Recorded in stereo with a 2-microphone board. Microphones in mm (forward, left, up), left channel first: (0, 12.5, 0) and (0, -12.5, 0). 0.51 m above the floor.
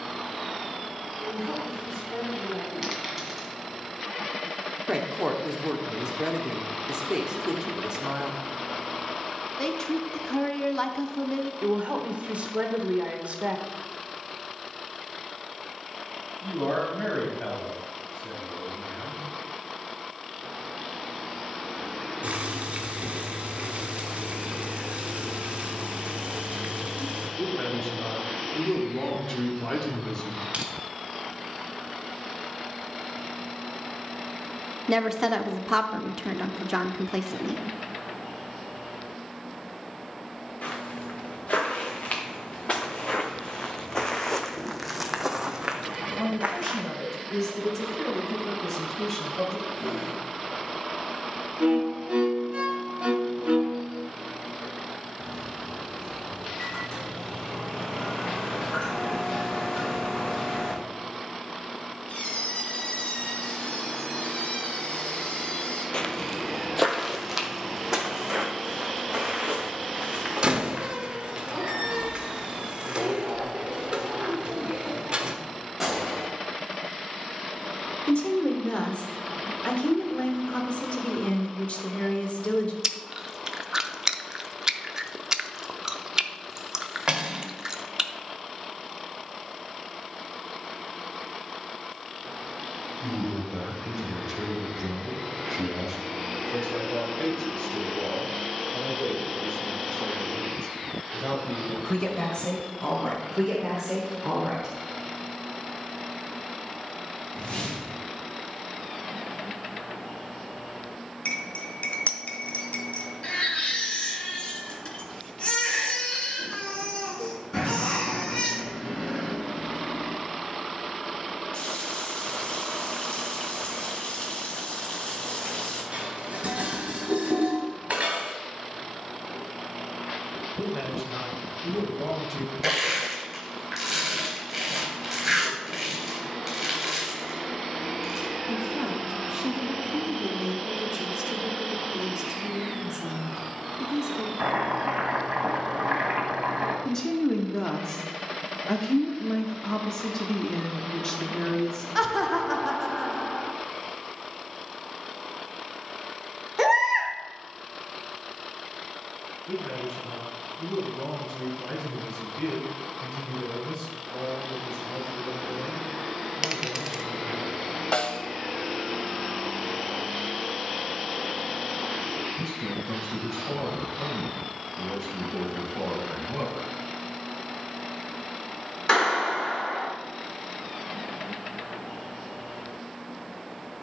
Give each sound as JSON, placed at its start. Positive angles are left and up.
{"t": 1.2, "sound": "a woman speaking", "side_deg": 0, "distance_m": 3.0}
{"t": 2.8, "sound": "a dropped coin", "side_deg": -5, "distance_m": 2.0}
{"t": 4.9, "sound": "a woman speaking", "side_deg": -30, "distance_m": 1.1}
{"t": 9.6, "sound": "a woman speaking", "side_deg": 25, "distance_m": 0.7}
{"t": 11.6, "sound": "a woman speaking", "side_deg": -55, "distance_m": 1.2}
{"t": 16.4, "sound": "a man speaking", "side_deg": 35, "distance_m": 3.0}
{"t": 22.2, "sound": "boiling", "side_deg": -60, "distance_m": 1.5}
{"t": 27.4, "sound": "a man speaking", "side_deg": 25, "distance_m": 1.2}
{"t": 30.5, "sound": "crushing", "side_deg": -50, "distance_m": 1.3}
{"t": 34.9, "sound": "a woman speaking", "side_deg": -20, "distance_m": 0.7}
{"t": 40.6, "sound": "footsteps", "side_deg": 60, "distance_m": 3.0}
{"t": 46.1, "sound": "a woman speaking", "side_deg": 10, "distance_m": 3.0}
{"t": 49.7, "sound": "a drawer", "side_deg": 15, "distance_m": 4.0}
{"t": 51.6, "sound": "a violin", "side_deg": -45, "distance_m": 0.7}
{"t": 55.2, "sound": "a microwave", "side_deg": 35, "distance_m": 4.0}
{"t": 62.1, "sound": "a squeak", "side_deg": 55, "distance_m": 2.5}
{"t": 65.9, "sound": "footsteps", "side_deg": 40, "distance_m": 0.7}
{"t": 70.4, "sound": "a door slam", "side_deg": -40, "distance_m": 0.9}
{"t": 75.8, "sound": "a gunshot", "side_deg": -15, "distance_m": 2.0}
{"t": 78.1, "sound": "a woman speaking", "side_deg": 50, "distance_m": 1.4}
{"t": 82.8, "sound": "chewing", "side_deg": -25, "distance_m": 0.6}
{"t": 87.1, "sound": "cutlery clinking", "side_deg": -30, "distance_m": 1.0}
{"t": 93.0, "sound": "a man speaking", "side_deg": -10, "distance_m": 2.0}
{"t": 96.4, "sound": "a man speaking", "side_deg": 30, "distance_m": 2.5}
{"t": 101.8, "sound": "a woman speaking", "side_deg": 30, "distance_m": 2.0}
{"t": 103.3, "sound": "a woman speaking", "side_deg": -15, "distance_m": 1.4}
{"t": 107.3, "sound": "a whoosh", "side_deg": 35, "distance_m": 3.0}
{"t": 111.2, "sound": "cutlery clinking", "side_deg": 75, "distance_m": 1.2}
{"t": 113.2, "sound": "a baby crying", "side_deg": 45, "distance_m": 2.5}
{"t": 117.5, "sound": "knocking", "side_deg": 20, "distance_m": 3.5}
{"t": 121.5, "sound": "a running tap", "side_deg": 50, "distance_m": 2.5}
{"t": 125.9, "sound": "dishes clattering", "side_deg": -65, "distance_m": 2.0}
{"t": 130.6, "sound": "a man speaking", "side_deg": 5, "distance_m": 2.0}
{"t": 132.6, "sound": "crushing", "side_deg": -10, "distance_m": 4.0}
{"t": 138.5, "sound": "a woman speaking", "side_deg": -25, "distance_m": 1.1}
{"t": 144.4, "sound": "chopping", "side_deg": -50, "distance_m": 1.7}
{"t": 146.8, "sound": "a woman speaking", "side_deg": 20, "distance_m": 0.9}
{"t": 151.9, "sound": "laughter", "side_deg": -15, "distance_m": 0.7}
{"t": 156.6, "sound": "a baby crying", "side_deg": -10, "distance_m": 1.3}
{"t": 159.5, "sound": "a man speaking", "side_deg": 20, "distance_m": 4.5}
{"t": 166.4, "sound": "a dropped coin", "side_deg": -20, "distance_m": 0.7}
{"t": 167.9, "sound": "a snare drum", "side_deg": 45, "distance_m": 0.6}
{"t": 172.4, "sound": "a man speaking", "side_deg": 10, "distance_m": 3.0}
{"t": 178.9, "sound": "a clap", "side_deg": 35, "distance_m": 4.5}